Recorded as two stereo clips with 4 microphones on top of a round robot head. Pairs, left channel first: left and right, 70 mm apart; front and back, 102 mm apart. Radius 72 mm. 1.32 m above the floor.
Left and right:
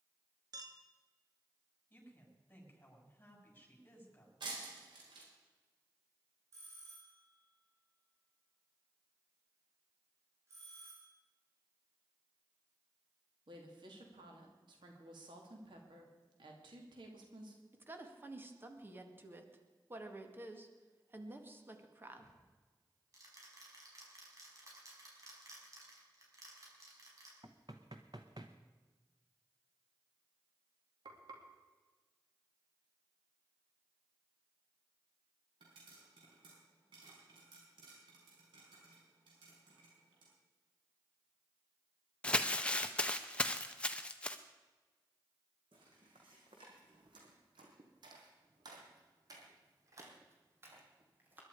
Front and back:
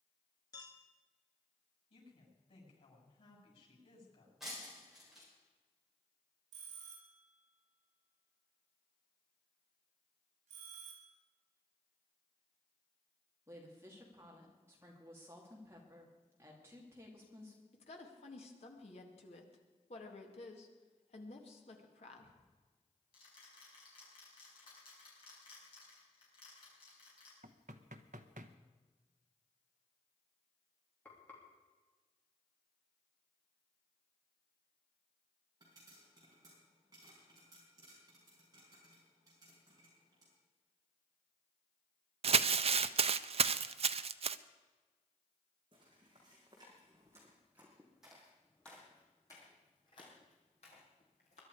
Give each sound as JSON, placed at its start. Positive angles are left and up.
{"t": 0.5, "sound": "a clink", "azimuth_deg": -60, "distance_m": 1.5}
{"t": 1.9, "sound": "a woman speaking", "azimuth_deg": 25, "distance_m": 7.0}
{"t": 4.4, "sound": "breaking glass", "azimuth_deg": -90, "distance_m": 4.0}
{"t": 6.5, "sound": "a bell", "azimuth_deg": -155, "distance_m": 2.5}
{"t": 13.5, "sound": "a woman speaking", "azimuth_deg": -105, "distance_m": 2.5}
{"t": 17.7, "sound": "a woman speaking", "azimuth_deg": -30, "distance_m": 2.0}
{"t": 22.2, "sound": "ticking", "azimuth_deg": -50, "distance_m": 5.5}
{"t": 27.4, "sound": "knocking", "azimuth_deg": -150, "distance_m": 0.7}
{"t": 31.1, "sound": "frying", "azimuth_deg": -75, "distance_m": 3.0}
{"t": 35.6, "sound": "a pop", "azimuth_deg": -115, "distance_m": 4.5}
{"t": 42.2, "sound": "crumpling", "azimuth_deg": 165, "distance_m": 0.6}
{"t": 45.7, "sound": "footsteps", "azimuth_deg": -120, "distance_m": 4.0}